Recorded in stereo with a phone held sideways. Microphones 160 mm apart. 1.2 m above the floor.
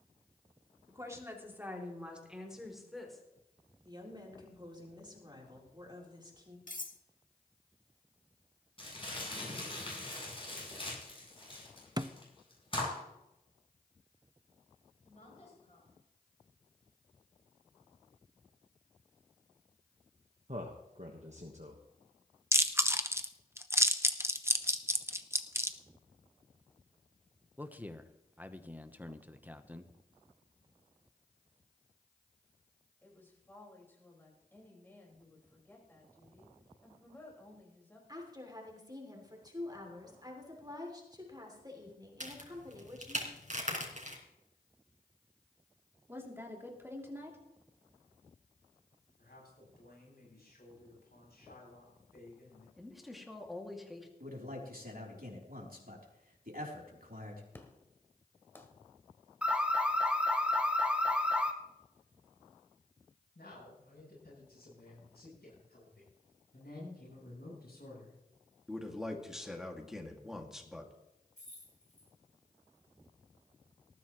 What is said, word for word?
The question that society must answer is this. The young men composing this arrival were of this king. Huh, grunted Jacinto. Look here, I began, turning to the captain. It was folly to elect any man who would forget that duty and promote only his own. After having seen him for two hours, I was obliged to pass the evening in a company which... Wasn't that a good pudding tonight? Perhaps the blame may be shouldered upon Shylock, Fagin, and... And Mister Shaw always hated... He would have liked to set out again at once, but the effort required... Now, my independence as a man is again elevated. And then came a remote disorder. He would have liked to set out again at once, but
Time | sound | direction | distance
0.9 | a woman speaking | 20° right (ahead or behind) | 2.5 m
3.9 | a woman speaking | 30° right (ahead or behind) | 4 m
6.7 | cutlery clinking | 55° left (ahead or behind) | 1.5 m
8.8 | crumpling | 35° left (ahead or behind) | 9 m
12.0 | a thud | 25° right (ahead or behind) | 0.5 m
15.1 | a woman speaking | 45° left (ahead or behind) | 7 m
20.5 | a man speaking | 45° right (ahead or behind) | 1.4 m
22.5 | chewing | 15° right (ahead or behind) | 0.9 m
27.6 | a man speaking | 10° right (ahead or behind) | 0.9 m
33.0 | a woman speaking | 10° left (ahead or behind) | 5 m
38.1 | a woman speaking | 25° right (ahead or behind) | 3 m
42.2 | a crack | 50° right (ahead or behind) | 3.5 m
46.1 | a woman speaking | 15° right (ahead or behind) | 3 m
49.2 | a man speaking | 85° left | 8 m
52.8 | a man speaking | centre (ahead or behind) | 2.5 m
54.2 | a man speaking | 65° right (ahead or behind) | 3.5 m
57.5 | an explosion | 15° left (ahead or behind) | 1.9 m
59.4 | an alarm | 10° right (ahead or behind) | 1.3 m
63.4 | a man speaking | 80° left | 9.5 m
66.5 | a man speaking | 85° left | 9.5 m
68.7 | a man speaking | centre (ahead or behind) | 2 m
71.4 | keys jangling | 45° left (ahead or behind) | 7.5 m